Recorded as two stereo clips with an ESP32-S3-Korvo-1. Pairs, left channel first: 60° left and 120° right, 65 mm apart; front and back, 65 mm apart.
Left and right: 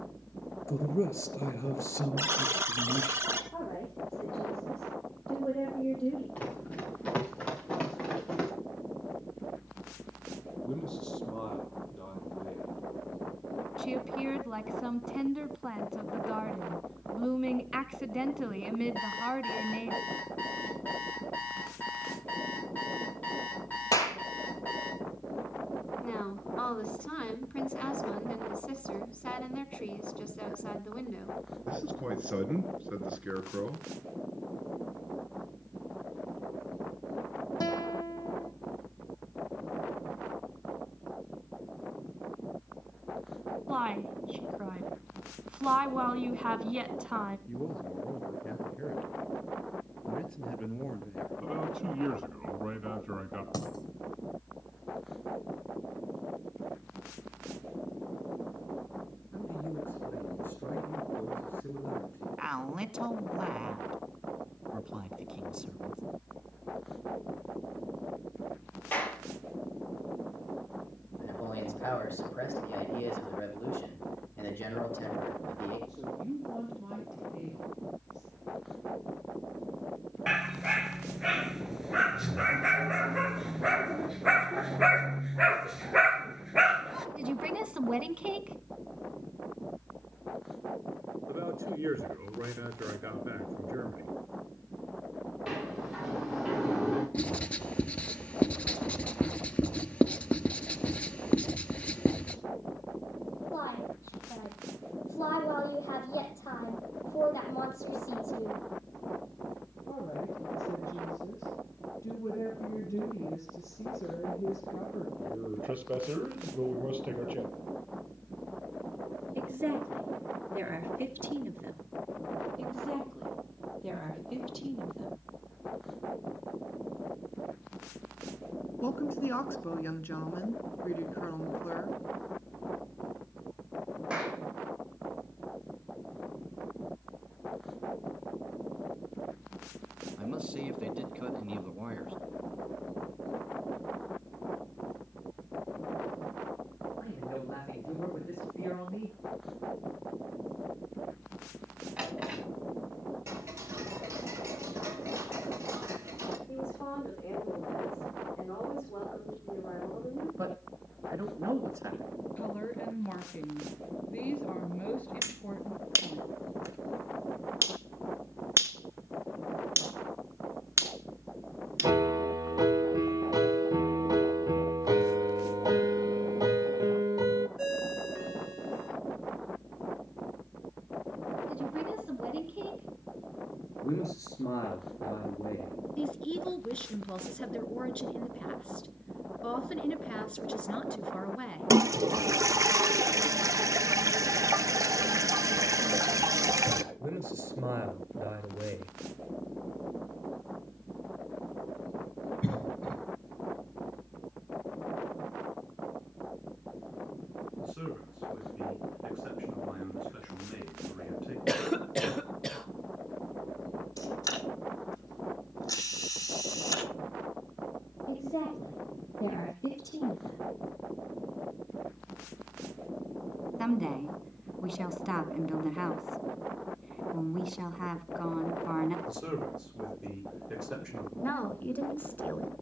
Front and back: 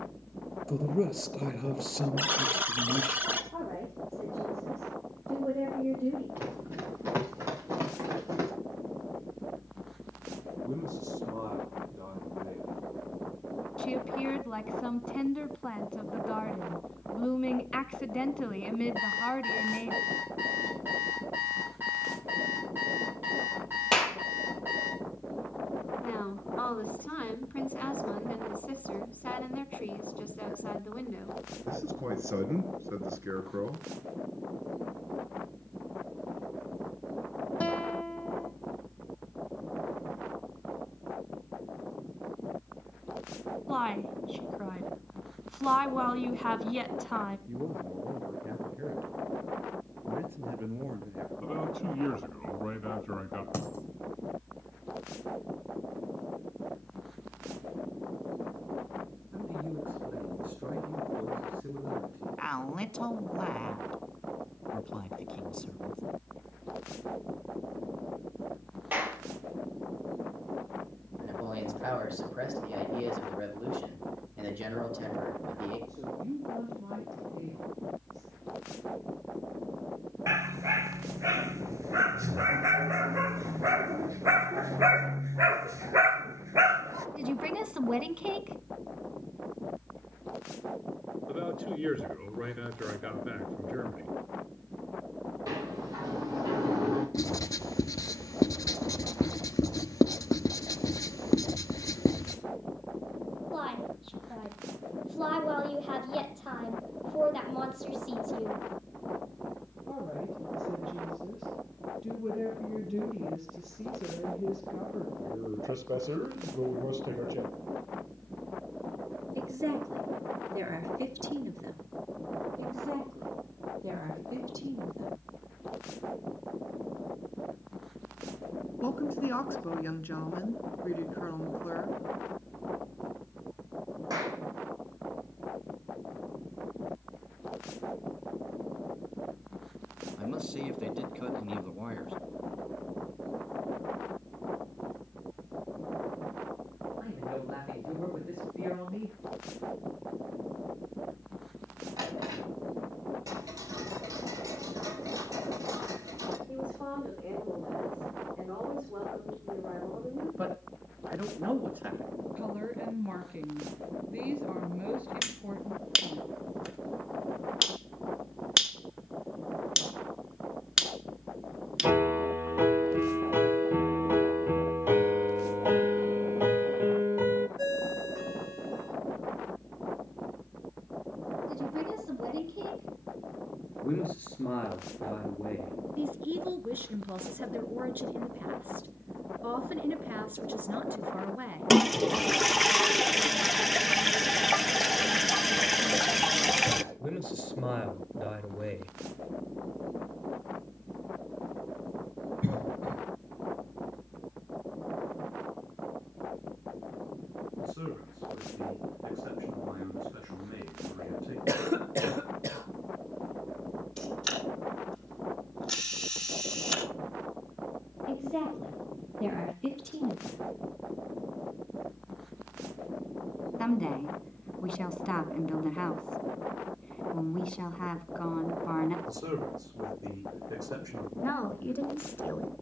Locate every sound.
0.7 s a man speaking: 95° left, 2.5 m
2.2 s a buzzer: 135° right, 1.5 m
3.5 s a woman speaking: 135° left, 5.5 m
6.3 s running footsteps: 125° left, 8 m; by 8.5 s 140° left, 8.5 m
10.6 s a man speaking: 135° left, 5.5 m
13.8 s a woman speaking: 50° right, 1.1 m
18.9 s an alarm clock: 125° left, 8 m
23.9 s a clap: 80° left, 4 m
26.0 s a woman speaking: 15° left, 1.8 m
31.7 s a man speaking: straight behind, 2.5 m
37.6 s a guitar: 70° left, 1.1 m
43.7 s a woman speaking: 95° right, 1.1 m
47.5 s a man speaking: 135° left, 2.5 m
51.4 s a man speaking: 70° right, 1.1 m
53.5 s a dropped coin: 55° left, 4 m
59.3 s a man speaking: 120° left, 9.5 m
62.4 s a man speaking: 60° right, 1.1 m
68.9 s a clap: 120° left, 3 m
71.2 s a man speaking: 115° left, 6.5 m
75.9 s a woman speaking: 160° left, 4.5 m
80.3 s a dog barking: 160° left, 0.8 m
87.2 s a woman speaking: 145° right, 1.4 m
91.3 s a man speaking: 115° right, 2.5 m
95.5 s a sliding door: 155° left, 8 m
97.1 s writing: 5° right, 0.8 m
103.5 s a woman speaking: 95° left, 5.5 m
109.9 s a woman speaking: 95° left, 4.5 m
115.2 s a man speaking: 175° left, 4.5 m
119.3 s a woman speaking: 170° right, 3 m
122.6 s a woman speaking: 150° left, 6 m
128.8 s a woman speaking: 35° left, 1.3 m
134.1 s a clap: 165° left, 6.5 m
140.2 s a man speaking: 125° right, 1.4 m
147.0 s a man speaking: 115° left, 7.5 m
152.0 s a drawer: 165° left, 6.5 m
153.3 s ticking: 160° right, 2.5 m
156.5 s a woman speaking: 110° left, 7.5 m
160.4 s a man speaking: 130° right, 2 m
162.4 s a woman speaking: 120° left, 3 m
165.2 s a finger snap: 100° right, 1.8 m
171.8 s a piano: 130° right, 1.0 m
177.6 s a ringtone: 160° left, 7 m
181.5 s a woman speaking: 175° left, 5.5 m
183.8 s a man speaking: 60° left, 2.5 m
186.0 s a woman speaking: 130° left, 1.7 m
191.7 s a toilet flushing: 90° right, 0.7 m
197.0 s a man speaking: 105° right, 2.5 m
202.4 s a cough: 130° left, 3 m
207.6 s a man speaking: 160° left, 9.5 m
211.5 s a cough: 140° left, 2.5 m
214.0 s a camera shutter: 80° left, 5.5 m
218.1 s a woman speaking: 85° left, 3.5 m
223.6 s a woman speaking: 40° right, 1.3 m
229.1 s a man speaking: 155° left, 7.5 m
231.2 s a woman speaking: 25° left, 2.0 m